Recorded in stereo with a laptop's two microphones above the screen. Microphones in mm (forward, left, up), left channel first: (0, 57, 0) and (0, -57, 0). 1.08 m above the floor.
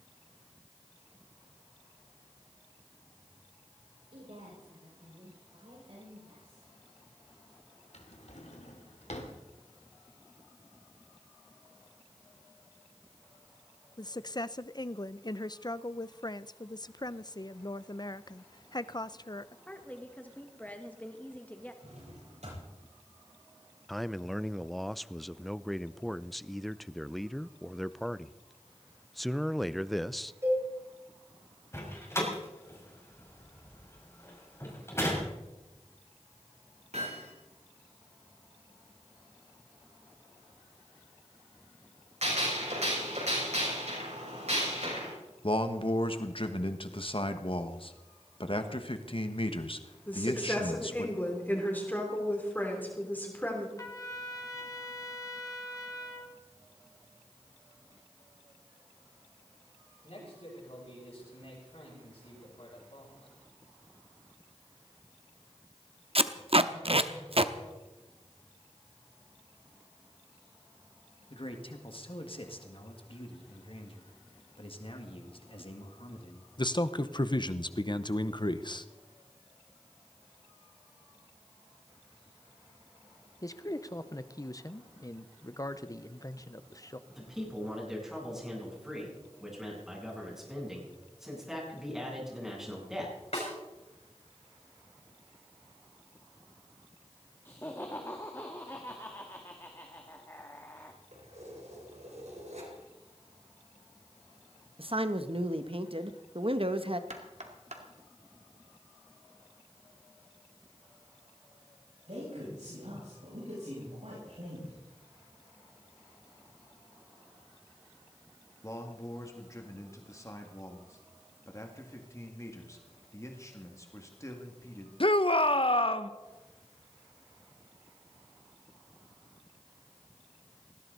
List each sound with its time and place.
4.1 s a woman speaking: 75° right (ahead or behind), 5 m; by 6.7 s 55° right (ahead or behind), 6.5 m
7.9 s a drawer: 75° left (ahead or behind), 2.5 m
14.0 s a woman speaking: 40° left (ahead or behind), 0.6 m
19.7 s a woman speaking: 10° left (ahead or behind), 1.5 m
21.8 s a drawer: 80° right, 8 m
23.9 s a man speaking: centre (ahead or behind), 0.6 m
30.4 s a cowbell: 20° right (ahead or behind), 7 m
31.7 s a door slam: 25° left (ahead or behind), 5.5 m
36.9 s hammering: 80° right, 8.5 m
42.2 s a gunshot: 80° right, 6.5 m
45.4 s a man speaking: 50° left (ahead or behind), 1.5 m
50.1 s a woman speaking: 15° left (ahead or behind), 3 m
53.8 s a trumpet: 30° left (ahead or behind), 1.6 m
60.0 s a man speaking: 55° left (ahead or behind), 6.5 m
66.2 s tape being pulled: 55° right (ahead or behind), 0.8 m
71.3 s a man speaking: 50° left (ahead or behind), 1.9 m
76.6 s a man speaking: 40° left (ahead or behind), 0.9 m
83.4 s a man speaking: 30° left (ahead or behind), 0.8 m
87.1 s a man speaking: centre (ahead or behind), 9 m
93.3 s a snare drum: 70° left (ahead or behind), 7 m
97.5 s laughter: 20° left (ahead or behind), 2 m
101.1 s keys jangling: 80° right, 3.5 m
104.8 s a man speaking: 55° right (ahead or behind), 0.8 m
107.1 s knocking: 85° right, 2 m
112.1 s a man speaking: 85° right, 7.5 m
118.6 s a man speaking: 30° left (ahead or behind), 2 m
125.0 s a shout: 55° left (ahead or behind), 0.9 m